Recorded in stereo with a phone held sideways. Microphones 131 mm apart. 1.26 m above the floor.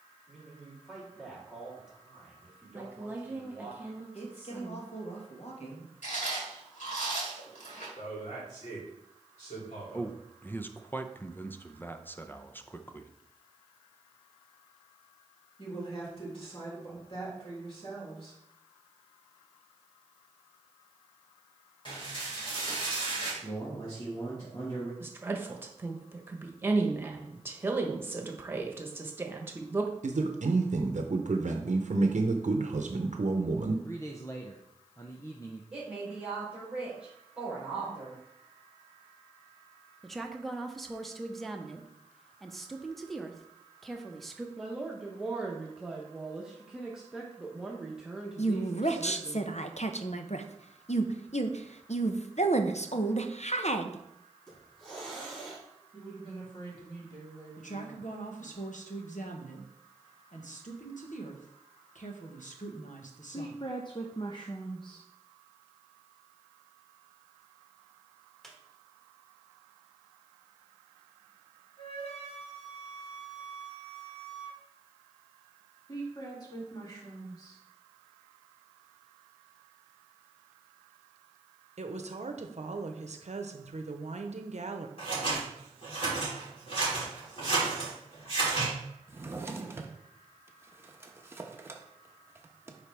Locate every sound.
0.3 s a man speaking: 5° right (ahead or behind), 3 m
2.7 s a woman speaking: 15° right (ahead or behind), 1.0 m
4.1 s a man speaking: 55° left (ahead or behind), 1.7 m
6.0 s chewing: 70° left (ahead or behind), 3 m
8.0 s a man speaking: 70° left (ahead or behind), 3 m
9.9 s a man speaking: 15° left (ahead or behind), 0.6 m
15.6 s a woman speaking: 45° left (ahead or behind), 4 m
21.9 s dishes clattering: 40° left (ahead or behind), 3 m
23.4 s a man speaking: 30° left (ahead or behind), 1.7 m
25.0 s a woman speaking: 15° right (ahead or behind), 1.2 m
30.0 s a man speaking: 65° right (ahead or behind), 0.7 m
33.9 s a man speaking: 25° left (ahead or behind), 0.6 m
35.7 s a woman speaking: 10° right (ahead or behind), 4 m
40.0 s a woman speaking: centre (ahead or behind), 0.8 m
44.6 s a woman speaking: 5° right (ahead or behind), 0.9 m
48.4 s a woman speaking: 60° left (ahead or behind), 0.7 m
54.5 s a hiss: 5° left (ahead or behind), 4 m
55.9 s a woman speaking: 30° left (ahead or behind), 3 m
57.6 s a woman speaking: 75° left (ahead or behind), 1.2 m
63.3 s a woman speaking: 40° left (ahead or behind), 0.7 m
68.4 s a squeak: centre (ahead or behind), 1.2 m
71.8 s a flute: 55° left (ahead or behind), 1.7 m
75.9 s a woman speaking: 30° left (ahead or behind), 2.5 m
81.8 s a woman speaking: 60° right (ahead or behind), 0.9 m
85.0 s scissors: 50° left (ahead or behind), 4 m
89.1 s a drawer: 20° right (ahead or behind), 0.7 m